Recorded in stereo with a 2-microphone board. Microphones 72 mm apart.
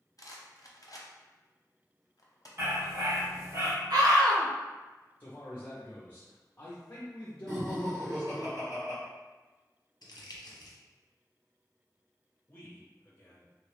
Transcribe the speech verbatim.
So far as that goes, I think we've done all there is to do.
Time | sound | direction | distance
0.2 | a rattle | 55° left (ahead or behind) | 0.6 m
2.6 | a dog barking | 35° right (ahead or behind) | 1.8 m
3.9 | a scream | 65° right (ahead or behind) | 0.9 m
5.2 | a man speaking | 35° left (ahead or behind) | 0.7 m
7.5 | laughter | 45° right (ahead or behind) | 1.7 m
10.0 | crumpling | 75° left (ahead or behind) | 0.7 m
12.5 | a man speaking | 35° left (ahead or behind) | 1.1 m